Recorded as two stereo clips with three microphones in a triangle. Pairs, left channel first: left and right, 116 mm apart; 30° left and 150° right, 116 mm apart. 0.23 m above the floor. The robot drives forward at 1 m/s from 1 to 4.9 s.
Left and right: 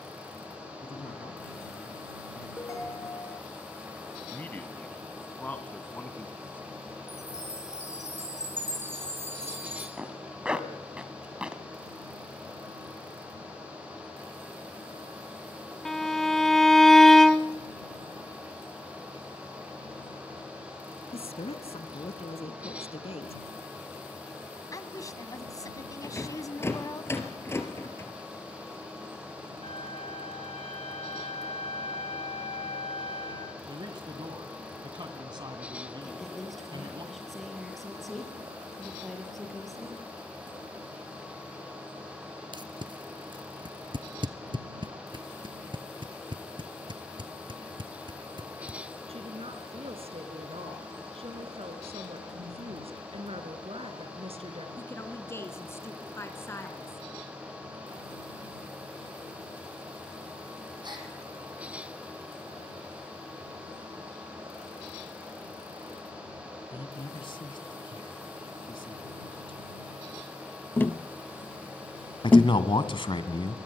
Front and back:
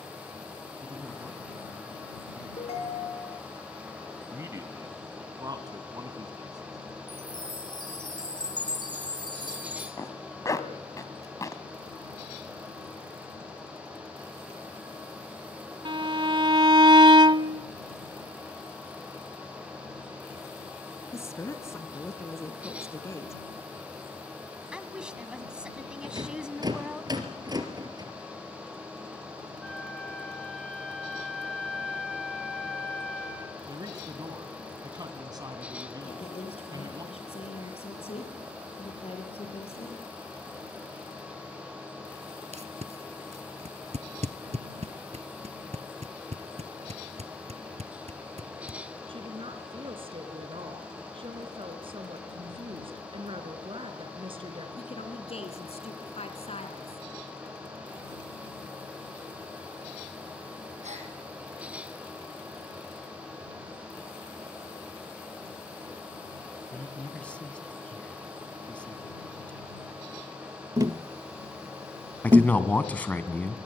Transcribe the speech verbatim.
Medium. Wow, so it's wonderful. The skirt cycle looking as he puts the gate. I wish there wasn't such a thing as shoes in the world. We reached the door. I tucked inside of the room. Convinced Fate I should say your Excellency. I decided to go sleep. She did not feel stable at all. She only felt somewhat confused and rather glad that Mister Dunn. He could only gaze in stupefied silence. But it never ceased. I did not want to frighten you.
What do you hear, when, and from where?
0.8 s a man speaking: 125° left, 7 m; by 2.5 s 135° left, 8 m
2.6 s a ringtone: 30° left, 1.4 m; by 3.4 s 60° left, 0.9 m
4.3 s a man speaking: 155° left, 1.6 m; by 6.8 s 165° left, 2 m
7.1 s a chime: 80° left, 8 m
10.0 s a zipper: 15° right, 1.7 m
15.8 s a violin: 175° left, 0.8 m
21.1 s a woman speaking: 95° left, 1.9 m
24.7 s a woman speaking: 135° left, 1.7 m
26.0 s a rattle: 160° left, 3 m
29.6 s a flute: 115° left, 6.5 m
33.7 s a man speaking: 115° right, 1.7 m
36.0 s a woman speaking: straight ahead, 5.5 m
42.5 s tape being pulled: 140° right, 1.0 m
49.1 s a woman speaking: 115° right, 3.5 m
54.8 s a woman speaking: 25° left, 2.5 m
60.8 s a gasp: 140° right, 4.5 m
66.7 s a man speaking: 105° left, 1.5 m
70.8 s tapping: 160° left, 0.5 m
72.2 s a man speaking: 100° left, 1.9 m